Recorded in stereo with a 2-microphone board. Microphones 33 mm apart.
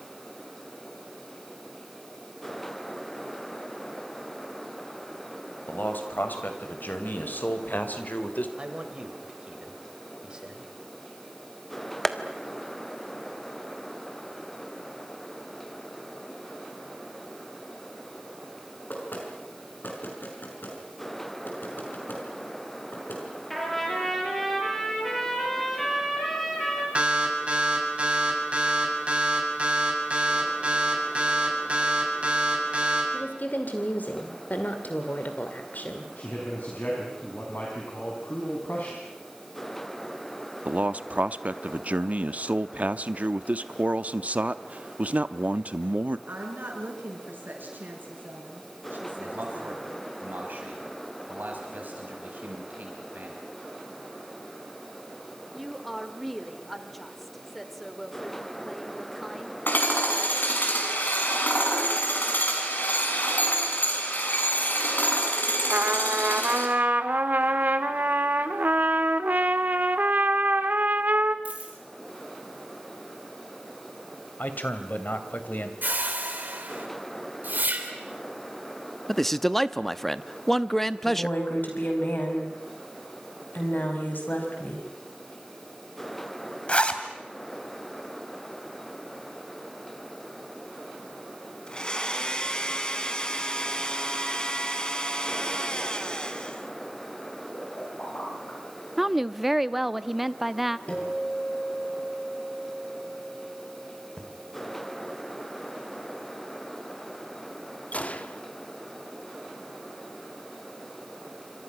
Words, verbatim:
The lost prospect of a journey as sole passenger with this. I want you, Keaton, he said. To musing, but not to avoidable action. She had been subjected to what might be called cruel crushing. The lost prospect of a journey as sole passenger with this quarrelsome sot was not one to mourn. I'm not looking for such chances, Ellen, she said. Not for admonishing, the last vestige of the human taint of man. You are really unjust, said Sir Wilfrid, playing with kind. I turned, but not quickly, and... But this is delightful, my friend. One grand pleasure. The boy grew to be a man, and now he has left me. Tom knew very well what he meant by that.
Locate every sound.
5.7 s a man speaking: 75° left (ahead or behind), 4 m; by 8.5 s 60° left (ahead or behind), 2.5 m
8.6 s a man speaking: 30° right (ahead or behind), 3.5 m
12.1 s tapping: 15° left (ahead or behind), 1.5 m
18.9 s knocking: 85° left, 5.5 m
23.5 s a trumpet: 10° left (ahead or behind), 6.5 m
26.9 s an alarm: 35° right (ahead or behind), 6.5 m
33.1 s a woman speaking: 65° left (ahead or behind), 2.5 m
36.2 s a man speaking: 65° left (ahead or behind), 5 m
40.6 s a man speaking: 45° right (ahead or behind), 0.7 m
46.3 s a woman speaking: 85° right, 7.5 m
49.2 s a man speaking: 65° right (ahead or behind), 5 m
55.5 s a woman speaking: 5° left (ahead or behind), 2 m
59.7 s hammering: 80° left, 5.5 m
65.7 s a trumpet: 65° right (ahead or behind), 1.6 m
71.5 s a dropped coin: 50° right (ahead or behind), 6 m
74.4 s a man speaking: 65° left (ahead or behind), 2.5 m
75.8 s a whoosh: 65° right (ahead or behind), 3 m
79.1 s a man speaking: 10° left (ahead or behind), 0.6 m
81.0 s a woman speaking: 75° left (ahead or behind), 5 m
86.7 s a zipper: 35° left (ahead or behind), 2 m
91.7 s a blender: 25° left (ahead or behind), 1.8 m
97.5 s a pop: 80° left, 9 m
99.0 s a woman speaking: 5° right (ahead or behind), 0.6 m
100.9 s a guitar: 40° left (ahead or behind), 7.5 m
104.2 s an explosion: 25° left (ahead or behind), 2.5 m
107.9 s a gunshot: 50° left (ahead or behind), 1.2 m